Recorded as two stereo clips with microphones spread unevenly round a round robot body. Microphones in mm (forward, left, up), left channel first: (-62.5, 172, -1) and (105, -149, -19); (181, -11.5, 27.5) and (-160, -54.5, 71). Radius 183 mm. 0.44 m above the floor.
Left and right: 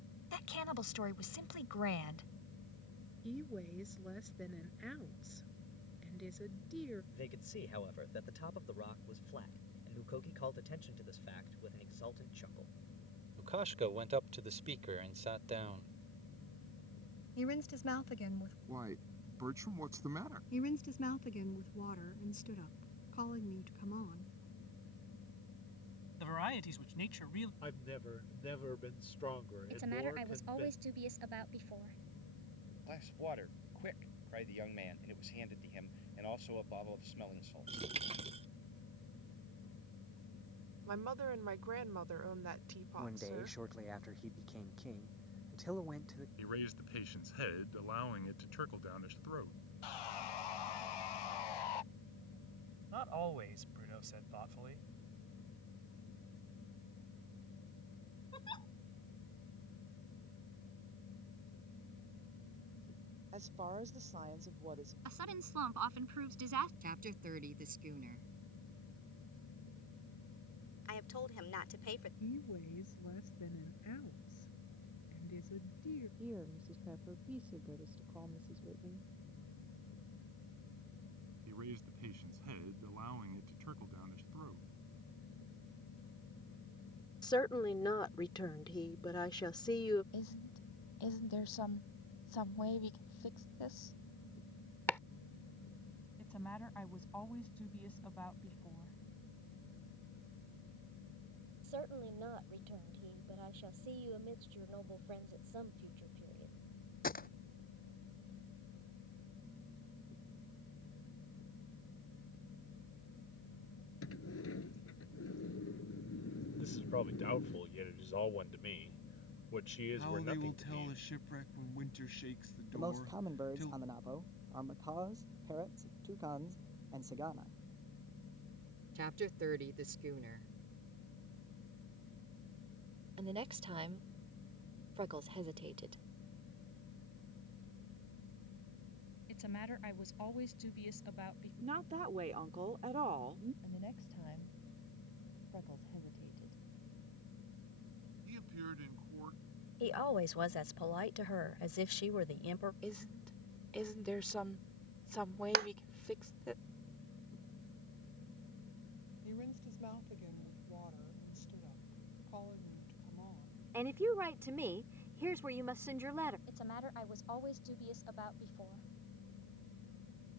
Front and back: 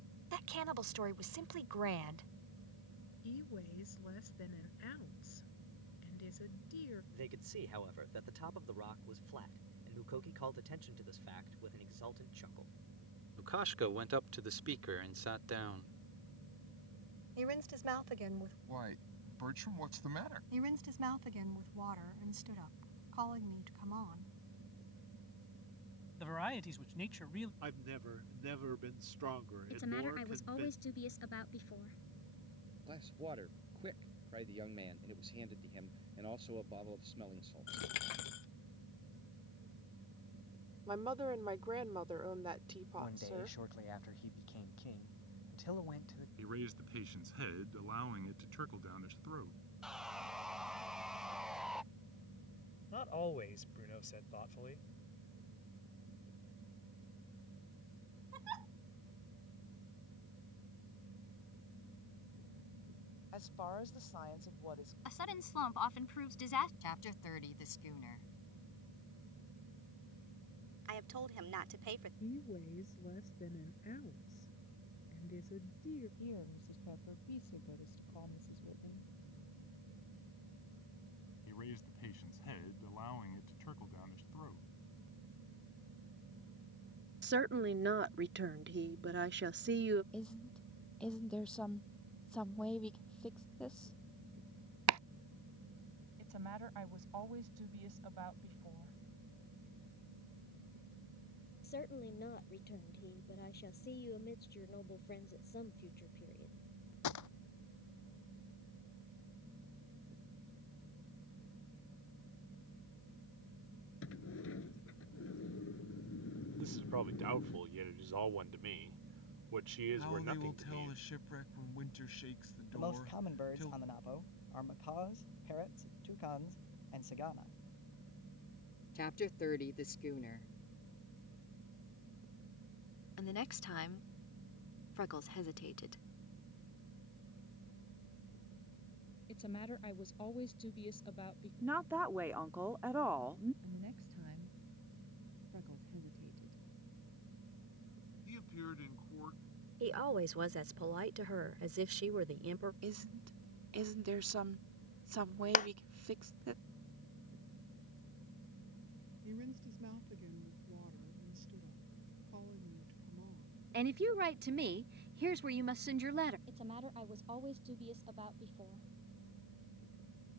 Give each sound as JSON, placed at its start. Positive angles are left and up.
{"t": 0.3, "sound": "a woman speaking", "azimuth_deg": 160}
{"t": 3.2, "sound": "a woman speaking", "azimuth_deg": 30}
{"t": 7.1, "sound": "a man speaking", "azimuth_deg": 175}
{"t": 13.4, "sound": "a man speaking", "azimuth_deg": -130}
{"t": 17.4, "sound": "a woman speaking", "azimuth_deg": 175}
{"t": 18.7, "sound": "a man speaking", "azimuth_deg": -145}
{"t": 20.5, "sound": "a woman speaking", "azimuth_deg": -175}
{"t": 26.2, "sound": "a man speaking", "azimuth_deg": 95}
{"t": 27.6, "sound": "a man speaking", "azimuth_deg": -170}
{"t": 29.7, "sound": "a woman speaking", "azimuth_deg": -45}
{"t": 32.9, "sound": "a man speaking", "azimuth_deg": 110}
{"t": 37.7, "sound": "a dropped coin", "azimuth_deg": 15}
{"t": 40.9, "sound": "a woman speaking", "azimuth_deg": -95}
{"t": 43.0, "sound": "a man speaking", "azimuth_deg": 25}
{"t": 46.4, "sound": "a man speaking", "azimuth_deg": 130}
{"t": 49.8, "sound": "sawing", "azimuth_deg": 100}
{"t": 52.9, "sound": "a man speaking", "azimuth_deg": -55}
{"t": 58.3, "sound": "a giggle", "azimuth_deg": -165}
{"t": 63.3, "sound": "a woman speaking", "azimuth_deg": 10}
{"t": 65.0, "sound": "a woman speaking", "azimuth_deg": -20}
{"t": 66.8, "sound": "a woman speaking", "azimuth_deg": 5}
{"t": 70.8, "sound": "a woman speaking", "azimuth_deg": 160}
{"t": 72.2, "sound": "a woman speaking", "azimuth_deg": 75}
{"t": 76.2, "sound": "a woman speaking", "azimuth_deg": 25}
{"t": 81.5, "sound": "a man speaking", "azimuth_deg": -15}
{"t": 87.2, "sound": "a woman speaking", "azimuth_deg": -175}
{"t": 90.1, "sound": "a woman speaking", "azimuth_deg": 95}
{"t": 94.9, "sound": "chopping", "azimuth_deg": -155}
{"t": 96.2, "sound": "a woman speaking", "azimuth_deg": -155}
{"t": 101.6, "sound": "a woman speaking", "azimuth_deg": -55}
{"t": 107.0, "sound": "a gunshot", "azimuth_deg": 50}
{"t": 114.0, "sound": "a sliding door", "azimuth_deg": 65}
{"t": 116.6, "sound": "a man speaking", "azimuth_deg": 175}
{"t": 120.0, "sound": "a man speaking", "azimuth_deg": 60}
{"t": 122.7, "sound": "a man speaking", "azimuth_deg": 20}
{"t": 128.9, "sound": "a woman speaking", "azimuth_deg": -30}
{"t": 133.2, "sound": "a woman speaking", "azimuth_deg": 5}
{"t": 139.3, "sound": "a woman speaking", "azimuth_deg": 85}
{"t": 141.6, "sound": "a woman speaking", "azimuth_deg": -80}
{"t": 143.6, "sound": "a woman speaking", "azimuth_deg": 140}
{"t": 148.2, "sound": "a man speaking", "azimuth_deg": -35}
{"t": 149.8, "sound": "a woman speaking", "azimuth_deg": 135}
{"t": 152.8, "sound": "a woman speaking", "azimuth_deg": -155}
{"t": 155.5, "sound": "a clap", "azimuth_deg": -30}
{"t": 159.2, "sound": "a woman speaking", "azimuth_deg": 130}
{"t": 163.7, "sound": "a woman speaking", "azimuth_deg": -135}
{"t": 166.5, "sound": "a woman speaking", "azimuth_deg": 115}